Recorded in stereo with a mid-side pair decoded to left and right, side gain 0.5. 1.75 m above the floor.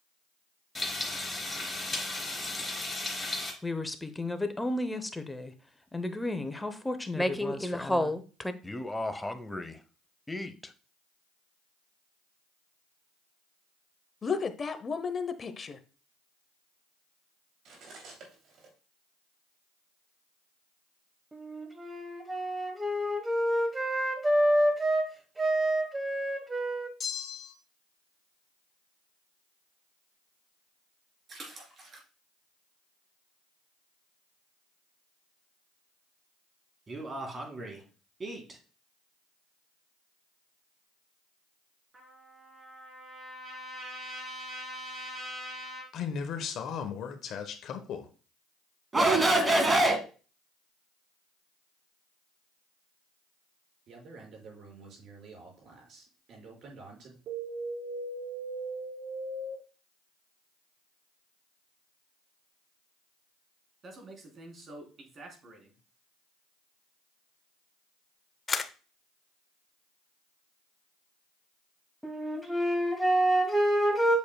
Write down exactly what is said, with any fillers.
We were speaking of it only yesterday, and agreeing how fortunate Making it was in the whole twenty. You are hungry. Eat. Look at that woman in the picture. You are hungry. Eat. I never saw a more attached couple. The other end of the room was nearly all glass, and opened onto... That's what makes the thing so exasperating.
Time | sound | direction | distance
0.8 | frying | 10° left | 3.5 m
3.6 | a woman speaking | 10° left | 0.9 m
7.2 | a woman speaking | 5° left | 0.9 m
8.6 | a man speaking | 10° left | 0.9 m
14.2 | a woman speaking | 35° left | 0.9 m
17.6 | cutlery clinking | 65° right | 2.5 m
21.3 | a flute | 20° right | 1.3 m
27.0 | a bell | 40° left | 1.4 m
31.3 | a splash | 45° right | 3.5 m
36.9 | a man speaking | 30° right | 3.5 m
41.9 | a trumpet | 30° right | 4 m
45.9 | a man speaking | 60° left | 1.1 m
48.9 | a shout | 25° right | 2 m
53.9 | a man speaking | 60° right | 5.5 m
57.3 | an alarm | 60° right | 4 m
63.8 | a man speaking | 45° right | 3.5 m
68.5 | a camera shutter | 30° left | 0.7 m
72.0 | a flute | 5° right | 2.5 m